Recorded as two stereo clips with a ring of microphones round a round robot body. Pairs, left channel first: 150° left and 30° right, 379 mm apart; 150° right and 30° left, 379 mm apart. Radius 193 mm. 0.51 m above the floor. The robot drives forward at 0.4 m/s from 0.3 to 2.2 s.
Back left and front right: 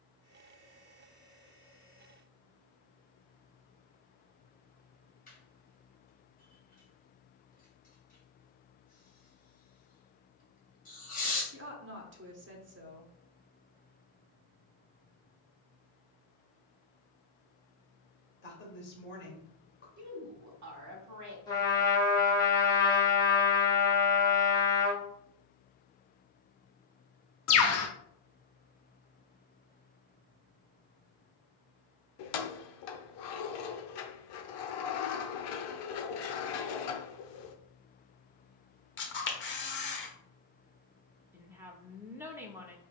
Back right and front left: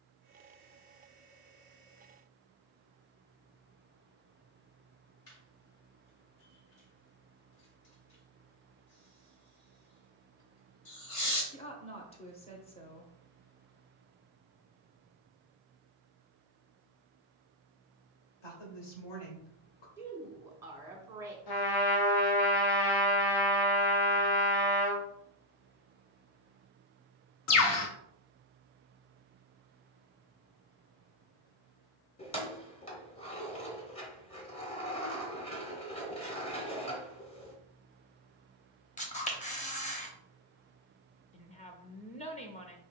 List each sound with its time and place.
5.3 s laughter: 140° right, 2.5 m
11.5 s a woman speaking: 80° right, 1.1 m
18.4 s a woman speaking: 150° right, 1.8 m
20.0 s a woman speaking: 50° right, 1.7 m
21.5 s a trumpet: 130° right, 1.4 m
27.5 s a bird: straight behind, 0.6 m
32.2 s keys jangling: 135° left, 0.8 m
39.0 s a camera shutter: 160° left, 1.1 m
41.3 s a woman speaking: 105° right, 0.7 m